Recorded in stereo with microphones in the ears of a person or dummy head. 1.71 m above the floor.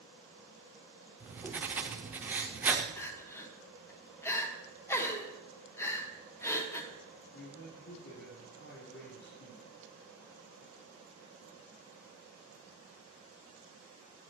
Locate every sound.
1.2 s writing: 10° right (ahead or behind), 0.6 m
3.0 s crying: 10° left (ahead or behind), 0.8 m
7.3 s a man speaking: 70° left (ahead or behind), 3.5 m